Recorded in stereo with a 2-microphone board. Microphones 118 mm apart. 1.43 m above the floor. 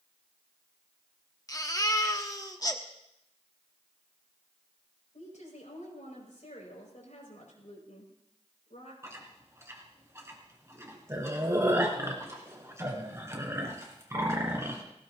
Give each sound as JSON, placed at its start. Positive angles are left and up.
{"t": 1.5, "sound": "a baby crying", "side_deg": 30, "distance_m": 1.2}
{"t": 5.1, "sound": "a woman speaking", "side_deg": 80, "distance_m": 6.5}
{"t": 9.0, "sound": "chewing", "side_deg": -25, "distance_m": 2.5}